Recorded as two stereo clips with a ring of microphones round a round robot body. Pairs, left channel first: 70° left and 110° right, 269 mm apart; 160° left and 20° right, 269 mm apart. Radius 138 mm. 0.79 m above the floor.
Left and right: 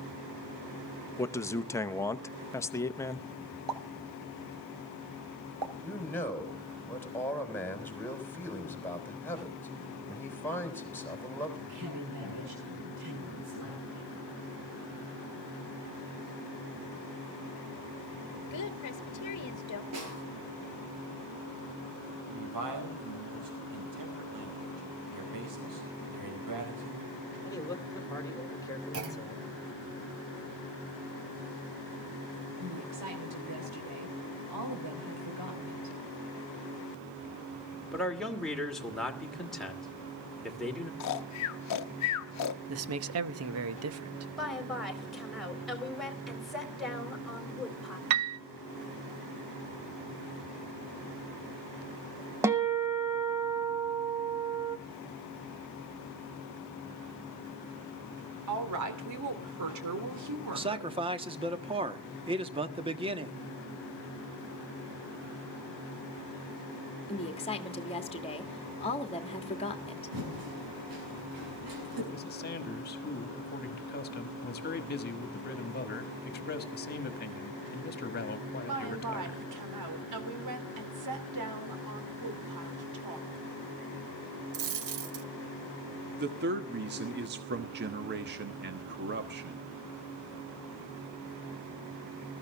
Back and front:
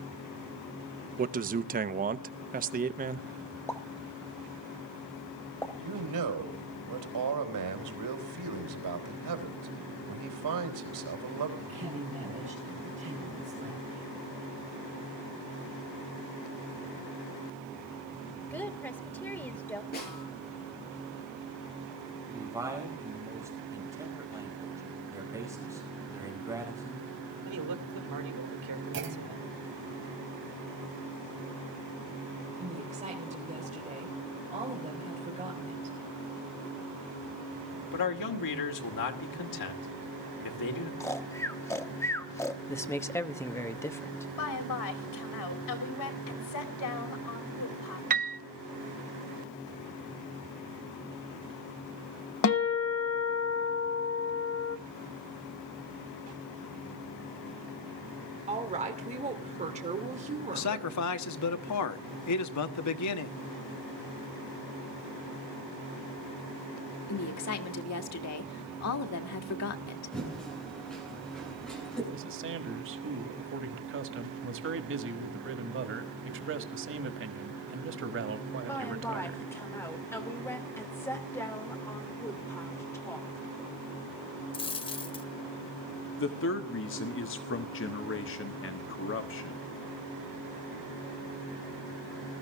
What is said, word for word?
What does Zutang want? Asked the ape-man. You know what are a man's real feelings about the heavens when he finds himself in love with them. Having managed to tangle the flame. Good Presbyterians don't. In vile, humorous, and tender language, their baseness, their ingratitude. When you look at the party over characters. But our young readers will not be content if they do not. This makes everything very different. By and by he came out, and we went and sat down on woodpile. All right, we won't hurt her, we'll humor her. Sacrifice is but a part. It is but the beginning. In the excitement of yesterday, all of them had forgotten it. Missus Sanders, who, according to custom, was very busy with the bread and butter, expressed the same opinion, and Mister Ralph quietly retired. By and by he came out, and we went and sat down on the woodpile to talk. The third reason is from generation and corruption.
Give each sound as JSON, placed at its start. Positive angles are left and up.
{"t": 1.2, "sound": "a man speaking", "azimuth_deg": -5, "distance_m": 0.9}
{"t": 3.7, "sound": "a pop", "azimuth_deg": -120, "distance_m": 1.5}
{"t": 5.8, "sound": "a man speaking", "azimuth_deg": -15, "distance_m": 3.5}
{"t": 11.6, "sound": "a man speaking", "azimuth_deg": -85, "distance_m": 8.5}
{"t": 18.4, "sound": "a woman speaking", "azimuth_deg": 75, "distance_m": 1.1}
{"t": 19.9, "sound": "a snare drum", "azimuth_deg": -145, "distance_m": 7.5}
{"t": 22.3, "sound": "a man speaking", "azimuth_deg": -100, "distance_m": 5.0}
{"t": 27.4, "sound": "a man speaking", "azimuth_deg": -10, "distance_m": 2.5}
{"t": 28.9, "sound": "a clunk", "azimuth_deg": -70, "distance_m": 2.5}
{"t": 32.6, "sound": "a woman speaking", "azimuth_deg": -90, "distance_m": 4.0}
{"t": 37.9, "sound": "a man speaking", "azimuth_deg": 155, "distance_m": 2.5}
{"t": 41.0, "sound": "snoring", "azimuth_deg": 80, "distance_m": 0.9}
{"t": 42.7, "sound": "a man speaking", "azimuth_deg": -125, "distance_m": 1.0}
{"t": 44.4, "sound": "a woman speaking", "azimuth_deg": 160, "distance_m": 4.0}
{"t": 48.1, "sound": "a piano", "azimuth_deg": -85, "distance_m": 0.7}
{"t": 52.4, "sound": "a guitar", "azimuth_deg": 170, "distance_m": 1.3}
{"t": 58.5, "sound": "a woman speaking", "azimuth_deg": -90, "distance_m": 2.0}
{"t": 60.5, "sound": "a man speaking", "azimuth_deg": 175, "distance_m": 1.2}
{"t": 67.1, "sound": "a woman speaking", "azimuth_deg": 135, "distance_m": 1.8}
{"t": 70.1, "sound": "typing on a keyboard", "azimuth_deg": -115, "distance_m": 8.5}
{"t": 72.1, "sound": "a man speaking", "azimuth_deg": 15, "distance_m": 1.7}
{"t": 78.7, "sound": "a woman speaking", "azimuth_deg": -120, "distance_m": 3.0}
{"t": 84.5, "sound": "a dropped coin", "azimuth_deg": -130, "distance_m": 1.6}
{"t": 86.2, "sound": "a man speaking", "azimuth_deg": -160, "distance_m": 1.2}